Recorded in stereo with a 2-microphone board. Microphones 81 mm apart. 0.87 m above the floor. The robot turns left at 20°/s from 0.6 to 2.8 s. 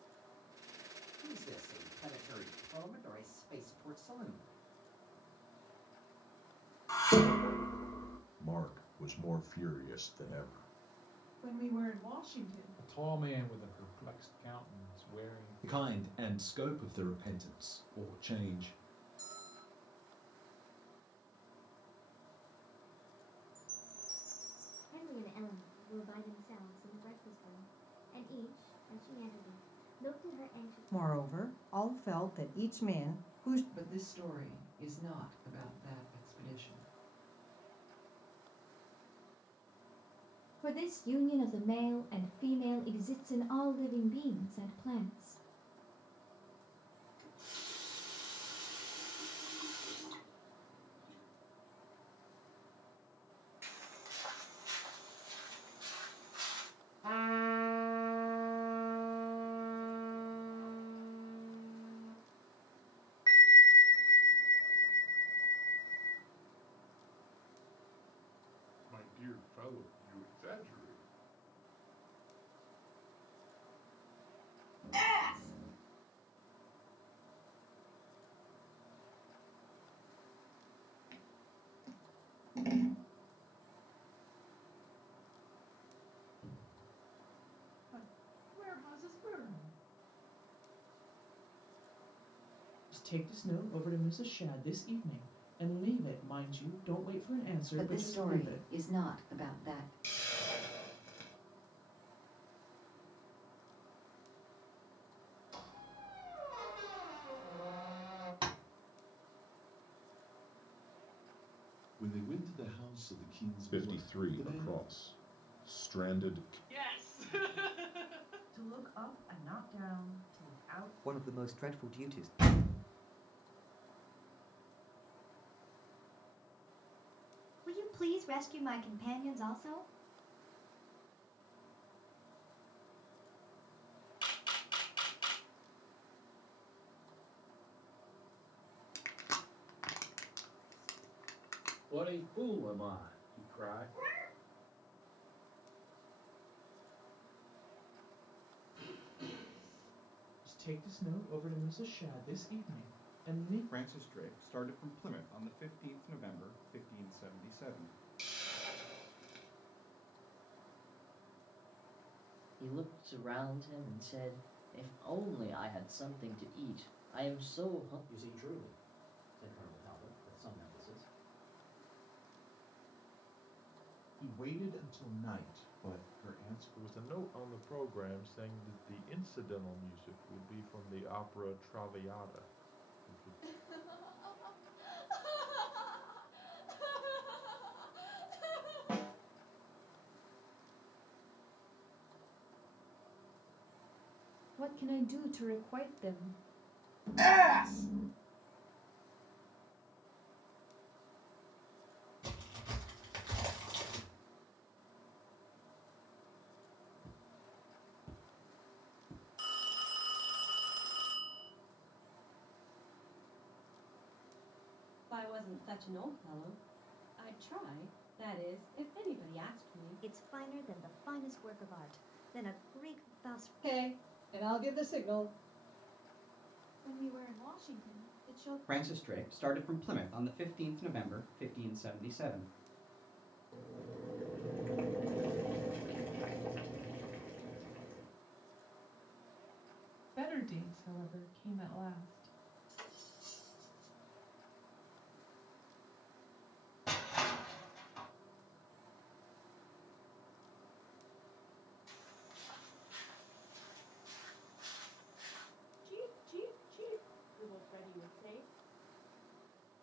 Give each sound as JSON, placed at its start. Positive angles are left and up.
{"t": 1.2, "sound": "a man speaking", "azimuth_deg": -50, "distance_m": 2.0}
{"t": 6.9, "sound": "dishes clattering", "side_deg": 40, "distance_m": 0.6}
{"t": 8.4, "sound": "a man speaking", "side_deg": 45, "distance_m": 0.5}
{"t": 11.4, "sound": "a woman speaking", "side_deg": -80, "distance_m": 3.0}
{"t": 12.8, "sound": "a man speaking", "side_deg": 70, "distance_m": 1.2}
{"t": 15.6, "sound": "a man speaking", "side_deg": -60, "distance_m": 0.8}
{"t": 19.2, "sound": "a bell", "side_deg": -55, "distance_m": 1.5}
{"t": 23.6, "sound": "a chime", "side_deg": -85, "distance_m": 2.0}
{"t": 24.9, "sound": "a woman speaking", "side_deg": 40, "distance_m": 0.6}
{"t": 30.9, "sound": "a woman speaking", "side_deg": 30, "distance_m": 0.6}
{"t": 33.7, "sound": "a woman speaking", "side_deg": -40, "distance_m": 1.8}
{"t": 40.6, "sound": "a woman speaking", "side_deg": 40, "distance_m": 0.7}
{"t": 47.2, "sound": "a running tap", "side_deg": -70, "distance_m": 2.5}
{"t": 53.6, "sound": "footsteps", "side_deg": -30, "distance_m": 1.0}
{"t": 57.0, "sound": "a trumpet", "side_deg": -85, "distance_m": 3.0}
{"t": 63.3, "sound": "a bell", "side_deg": 60, "distance_m": 0.6}
{"t": 68.9, "sound": "a man speaking", "side_deg": -20, "distance_m": 1.1}
{"t": 74.8, "sound": "a shout", "side_deg": -60, "distance_m": 2.5}
{"t": 81.1, "sound": "scissors", "side_deg": -40, "distance_m": 0.7}
{"t": 86.4, "sound": "a cupboard door", "side_deg": 65, "distance_m": 1.1}
{"t": 87.9, "sound": "a woman speaking", "side_deg": -40, "distance_m": 1.2}
{"t": 92.9, "sound": "a woman speaking", "side_deg": 75, "distance_m": 1.0}
{"t": 97.7, "sound": "a woman speaking", "side_deg": -60, "distance_m": 1.8}
{"t": 100.0, "sound": "a hiss", "side_deg": 25, "distance_m": 1.2}
{"t": 105.5, "sound": "a squeak", "side_deg": -75, "distance_m": 3.0}
{"t": 108.4, "sound": "tapping", "side_deg": -85, "distance_m": 1.1}
{"t": 112.0, "sound": "a man speaking", "side_deg": -10, "distance_m": 1.2}
{"t": 113.7, "sound": "a man speaking", "side_deg": 60, "distance_m": 0.5}
{"t": 116.7, "sound": "laughter", "side_deg": -15, "distance_m": 1.3}
{"t": 118.5, "sound": "a woman speaking", "side_deg": -75, "distance_m": 3.0}
{"t": 121.0, "sound": "a man speaking", "side_deg": -10, "distance_m": 0.6}
{"t": 122.4, "sound": "a door slam", "side_deg": -60, "distance_m": 2.5}
{"t": 127.7, "sound": "a woman speaking", "side_deg": 0, "distance_m": 0.9}
{"t": 134.2, "sound": "a camera shutter", "side_deg": 75, "distance_m": 1.5}
{"t": 138.9, "sound": "crushing", "side_deg": 35, "distance_m": 0.6}
{"t": 141.9, "sound": "a man speaking", "side_deg": -75, "distance_m": 2.5}
{"t": 143.9, "sound": "a cat meowing", "side_deg": -70, "distance_m": 1.6}
{"t": 148.7, "sound": "throat clearing", "side_deg": -85, "distance_m": 3.0}
{"t": 150.4, "sound": "a woman speaking", "side_deg": -75, "distance_m": 2.0}
{"t": 153.7, "sound": "a man speaking", "side_deg": 30, "distance_m": 0.7}
{"t": 158.2, "sound": "a hiss", "side_deg": -5, "distance_m": 1.2}
{"t": 162.6, "sound": "a man speaking", "side_deg": -20, "distance_m": 1.1}
{"t": 168.1, "sound": "a man speaking", "side_deg": -40, "distance_m": 1.7}
{"t": 174.2, "sound": "a man speaking", "side_deg": 35, "distance_m": 0.8}
{"t": 176.8, "sound": "a man speaking", "side_deg": 10, "distance_m": 0.6}
{"t": 183.4, "sound": "laughter", "side_deg": 40, "distance_m": 1.1}
{"t": 188.9, "sound": "a snare drum", "side_deg": -20, "distance_m": 1.0}
{"t": 194.6, "sound": "a woman speaking", "side_deg": -30, "distance_m": 0.8}
{"t": 197.1, "sound": "a shout", "side_deg": -50, "distance_m": 2.0}
{"t": 202.2, "sound": "a crack", "side_deg": -60, "distance_m": 2.0}
{"t": 207.0, "sound": "footsteps", "side_deg": -35, "distance_m": 2.5}
{"t": 209.4, "sound": "a phone ringing", "side_deg": -65, "distance_m": 1.0}
{"t": 215.1, "sound": "a woman speaking", "side_deg": -70, "distance_m": 3.0}
{"t": 220.0, "sound": "a woman speaking", "side_deg": 5, "distance_m": 0.6}
{"t": 223.6, "sound": "a woman speaking", "side_deg": -75, "distance_m": 1.7}
{"t": 226.8, "sound": "a woman speaking", "side_deg": -80, "distance_m": 3.0}
{"t": 228.7, "sound": "a man speaking", "side_deg": -20, "distance_m": 1.0}
{"t": 233.5, "sound": "boiling", "side_deg": -20, "distance_m": 1.0}
{"t": 240.2, "sound": "a woman speaking", "side_deg": 5, "distance_m": 2.0}
{"t": 242.7, "sound": "cutlery clinking", "side_deg": -85, "distance_m": 2.0}
{"t": 246.9, "sound": "crushing", "side_deg": 5, "distance_m": 2.0}
{"t": 251.9, "sound": "footsteps", "side_deg": 0, "distance_m": 1.7}
{"t": 255.8, "sound": "a woman speaking", "side_deg": 70, "distance_m": 1.2}